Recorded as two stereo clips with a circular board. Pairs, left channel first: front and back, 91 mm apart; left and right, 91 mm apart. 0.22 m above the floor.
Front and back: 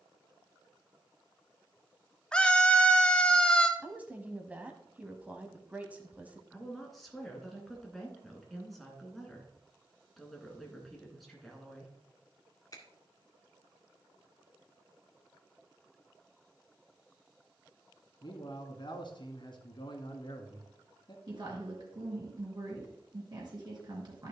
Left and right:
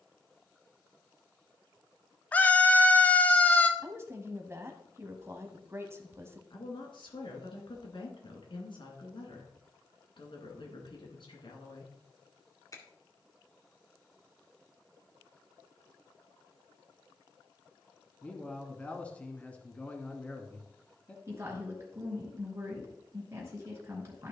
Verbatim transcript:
"I was thinking of that," he replied with great simplicity. "I will not swear that I put the banknote inside the letter," deliberately repeated Mister Galloway. Meanwhile, the Vallis team has been going on merrily. He thought he looked gloomy and worried, and Fancy's face come to find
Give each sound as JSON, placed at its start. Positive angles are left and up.
{"t": 2.3, "sound": "a scream", "azimuth_deg": 55, "distance_m": 0.9}
{"t": 3.8, "sound": "a woman speaking", "azimuth_deg": -120, "distance_m": 1.2}
{"t": 6.5, "sound": "a woman speaking", "azimuth_deg": 90, "distance_m": 2.5}
{"t": 12.7, "sound": "a finger snap", "azimuth_deg": 45, "distance_m": 2.0}
{"t": 18.2, "sound": "a man speaking", "azimuth_deg": 15, "distance_m": 1.8}
{"t": 21.3, "sound": "a woman speaking", "azimuth_deg": -145, "distance_m": 3.5}